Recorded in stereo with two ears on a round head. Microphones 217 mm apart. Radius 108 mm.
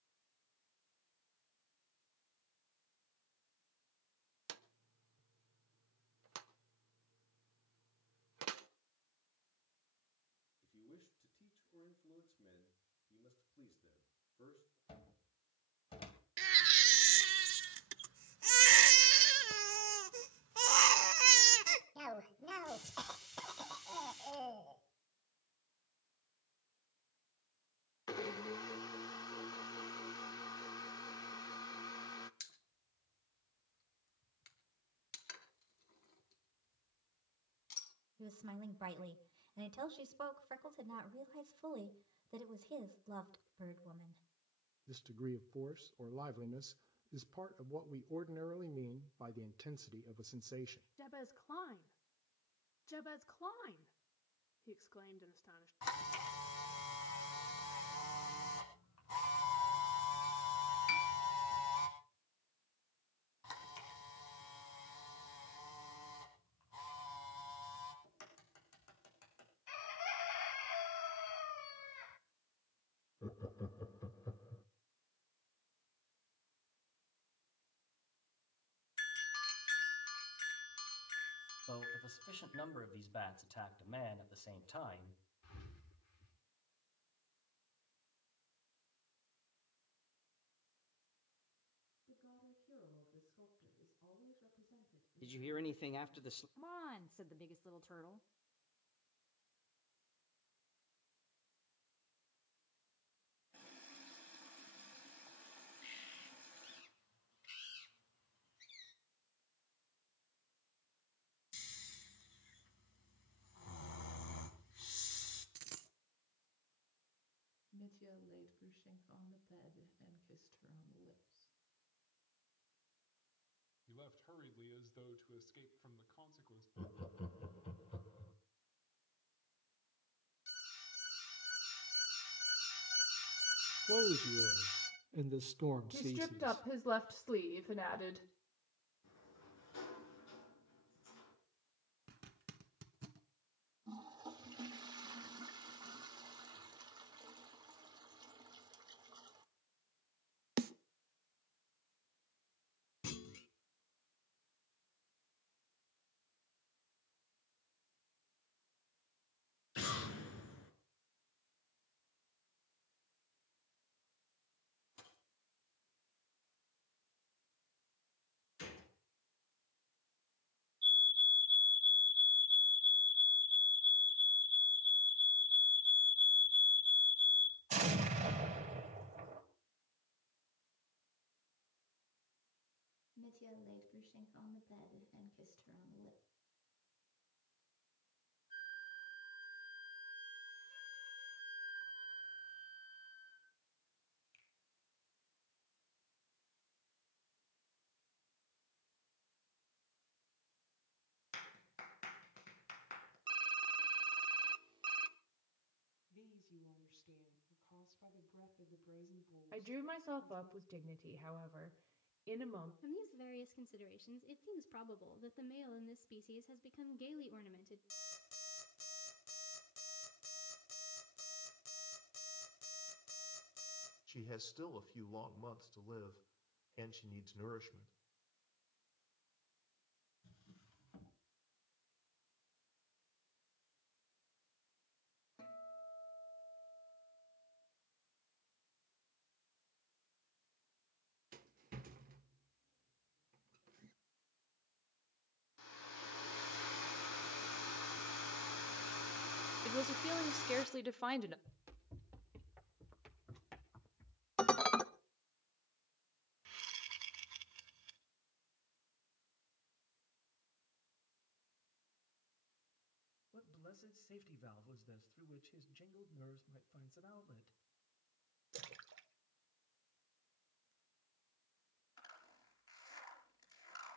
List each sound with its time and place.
4.5 s a drawer: 60° right (ahead or behind), 0.8 m
10.6 s a man speaking: 25° left (ahead or behind), 6.5 m
14.9 s a cupboard door: 25° left (ahead or behind), 2.5 m
16.4 s a baby crying: 55° right (ahead or behind), 0.6 m
21.9 s a cough: centre (ahead or behind), 1.9 m
28.1 s a blender: 15° left (ahead or behind), 0.7 m
32.4 s a pop: 40° left (ahead or behind), 3 m
38.2 s a woman speaking: 20° right (ahead or behind), 2 m
44.9 s a man speaking: 15° right (ahead or behind), 0.8 m
51.0 s a woman speaking: 15° left (ahead or behind), 1.0 m
55.8 s a camera shutter: 70° left (ahead or behind), 5.5 m
60.9 s a piano: 80° left, 4 m
63.4 s a camera shutter: 85° left, 5.5 m
68.0 s a crack: 65° left (ahead or behind), 6.5 m
69.7 s a bird: 85° left, 0.7 m
73.2 s laughter: 15° left (ahead or behind), 0.8 m
79.0 s a doorbell: 20° left (ahead or behind), 3 m
81.7 s a man speaking: 25° left (ahead or behind), 3 m
85.4 s a thud: 65° left (ahead or behind), 9 m
92.1 s a woman speaking: 70° left (ahead or behind), 7.5 m
95.2 s a man speaking: 25° left (ahead or behind), 0.9 m
96.6 s a woman speaking: 5° left (ahead or behind), 0.8 m
103.5 s a running tap: 5° left (ahead or behind), 5 m
105.8 s a bird: 45° left (ahead or behind), 2.5 m
111.5 s snoring: 50° left (ahead or behind), 2 m
115.5 s a dropped coin: 60° right (ahead or behind), 0.7 m
117.7 s a woman speaking: 45° left (ahead or behind), 4.5 m
123.9 s a man speaking: 20° left (ahead or behind), 3 m
126.8 s laughter: 25° left (ahead or behind), 2 m
130.5 s an alarm: 55° left (ahead or behind), 6 m
133.9 s a man speaking: 30° right (ahead or behind), 1.0 m
135.9 s a woman speaking: 10° left (ahead or behind), 1.4 m
139.0 s a sliding door: 80° left, 6.5 m
142.1 s a zipper: 45° right (ahead or behind), 1.5 m
143.9 s a toilet flushing: 20° right (ahead or behind), 0.6 m
150.6 s a snare drum: 40° right (ahead or behind), 0.6 m
153.0 s a clunk: 55° left (ahead or behind), 0.7 m
159.8 s an explosion: 60° left (ahead or behind), 3 m
165.0 s a dropped coin: 80° left, 4.5 m
168.6 s a gunshot: 55° left (ahead or behind), 5 m
170.8 s a fire alarm: 20° right (ahead or behind), 3 m
177.7 s an explosion: 30° right (ahead or behind), 1.7 m
183.2 s a woman speaking: 60° left (ahead or behind), 9.5 m
188.5 s a flute: 30° left (ahead or behind), 6 m
194.3 s a finger snap: 15° left (ahead or behind), 10 m
201.3 s a clap: 35° left (ahead or behind), 4.5 m
203.3 s typing on a keyboard: 20° right (ahead or behind), 0.7 m
206.1 s a woman speaking: 75° left (ahead or behind), 9 m
209.5 s a woman speaking: 10° right (ahead or behind), 1.6 m
212.8 s a woman speaking: 35° left (ahead or behind), 1.1 m
217.9 s an alarm clock: 60° left (ahead or behind), 5 m
224.1 s a man speaking: 20° left (ahead or behind), 1.8 m
230.2 s a drawer: 80° left, 3.5 m
235.4 s a guitar: 20° left (ahead or behind), 4 m
241.3 s a rattle: 35° right (ahead or behind), 0.6 m
245.6 s a hair dryer: 75° left (ahead or behind), 4.5 m
249.7 s a woman speaking: centre (ahead or behind), 0.9 m
251.4 s running footsteps: 10° right (ahead or behind), 2.5 m; by 254.2 s 15° left (ahead or behind), 1.0 m
254.4 s dishes clattering: 5° left (ahead or behind), 0.7 m
256.4 s a whoosh: 60° right (ahead or behind), 1.0 m
263.3 s a man speaking: 35° left (ahead or behind), 2 m
268.5 s a splash: 50° right (ahead or behind), 0.8 m
272.0 s a zipper: 15° left (ahead or behind), 5 m